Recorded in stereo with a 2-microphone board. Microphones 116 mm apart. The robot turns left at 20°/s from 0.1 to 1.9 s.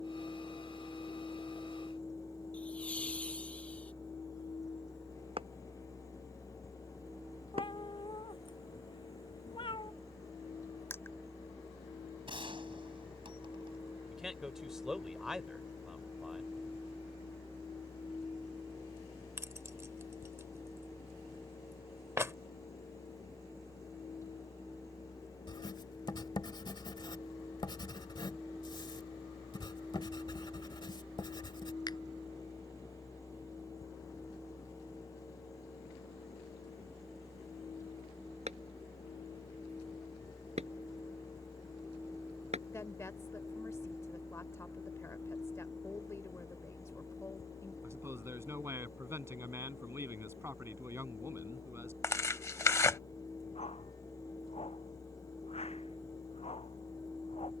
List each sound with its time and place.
2.5 s laughter: 10° left (ahead or behind)
5.4 s a clap: 55° right (ahead or behind)
7.5 s a cat meowing: 45° left (ahead or behind)
10.9 s crushing: 20° left (ahead or behind)
12.3 s a gunshot: 50° right (ahead or behind)
14.1 s a man speaking: 5° right (ahead or behind)
19.4 s keys jangling: 25° right (ahead or behind)
25.5 s writing: 45° left (ahead or behind)
31.9 s a finger snap: 40° left (ahead or behind)
38.5 s a clap: 80° right
42.7 s a woman speaking: 25° left (ahead or behind)
47.8 s a man speaking: 25° right (ahead or behind)
52.0 s tearing paper: 25° left (ahead or behind)
53.5 s a whoosh: 70° left (ahead or behind)